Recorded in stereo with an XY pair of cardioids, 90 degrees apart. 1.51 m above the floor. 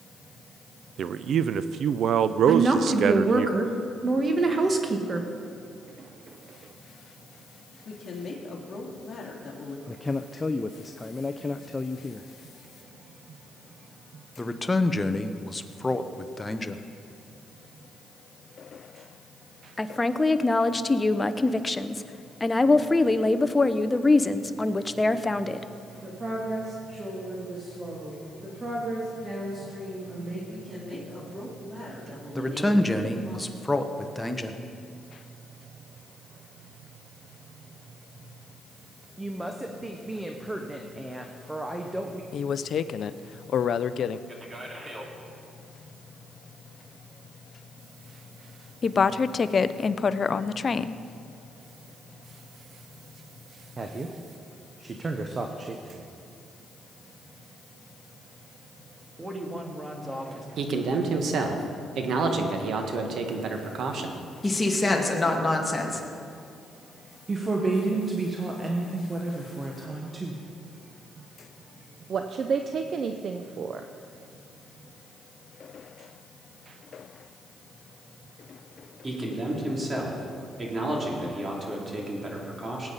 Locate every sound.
1.0 s a man speaking: 70° right, 0.5 m
2.5 s a woman speaking: 40° right, 1.6 m
7.8 s a woman speaking: 45° left, 2.5 m
9.9 s a man speaking: 25° left, 0.5 m
14.4 s a man speaking: 20° left, 0.8 m
19.8 s a woman speaking: 20° left, 0.7 m
25.9 s a woman speaking: 30° right, 3 m
30.5 s a woman speaking: 35° right, 3.5 m
32.4 s a man speaking: 5° left, 1.1 m
39.2 s a woman speaking: 10° right, 0.9 m
42.3 s a man speaking: 65° left, 0.5 m
44.3 s a man speaking: 30° right, 3 m
48.8 s a woman speaking: 40° left, 0.5 m
53.8 s a man speaking: 40° right, 1.0 m
59.2 s a man speaking: 15° right, 2.0 m
60.6 s a man speaking: 70° right, 1.5 m
64.4 s a woman speaking: 20° left, 2 m
67.3 s a woman speaking: 30° right, 1.4 m
72.1 s a woman speaking: 60° right, 0.6 m
79.0 s a man speaking: 35° right, 3 m